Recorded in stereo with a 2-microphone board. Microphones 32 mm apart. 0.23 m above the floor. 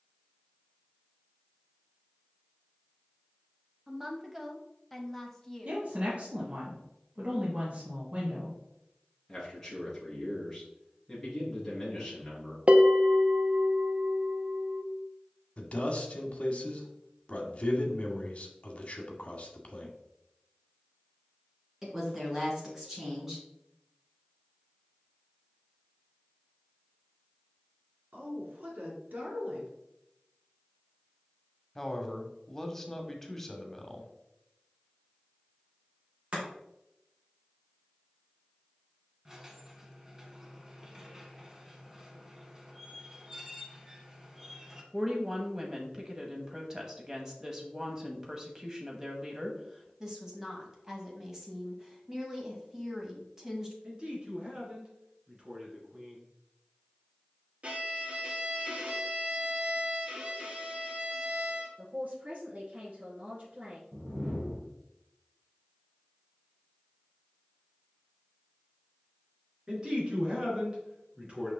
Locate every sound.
3.9 s a woman speaking: 20° right (ahead or behind), 1.0 m; by 5.8 s 15° left (ahead or behind), 1.3 m
5.7 s a woman speaking: 50° right (ahead or behind), 1.7 m
9.3 s a man speaking: 5° left (ahead or behind), 3.5 m
12.7 s a bell: 45° right (ahead or behind), 0.6 m
15.6 s a man speaking: 35° left (ahead or behind), 1.5 m
21.8 s a woman speaking: 15° right (ahead or behind), 3 m
28.1 s a woman speaking: 65° right (ahead or behind), 3 m
31.8 s a man speaking: 10° left (ahead or behind), 1.0 m
36.3 s chopping: 40° right (ahead or behind), 3.5 m
39.2 s a squeak: 20° right (ahead or behind), 1.0 m
44.9 s a woman speaking: 20° right (ahead or behind), 1.0 m
50.0 s a woman speaking: 20° right (ahead or behind), 1.7 m
53.8 s a man speaking: 35° right (ahead or behind), 2.5 m
57.6 s a violin: 40° right (ahead or behind), 1.2 m
61.8 s a man speaking: 55° right (ahead or behind), 3 m
63.9 s a whoosh: 10° right (ahead or behind), 3.5 m
69.7 s a man speaking: 30° right (ahead or behind), 3 m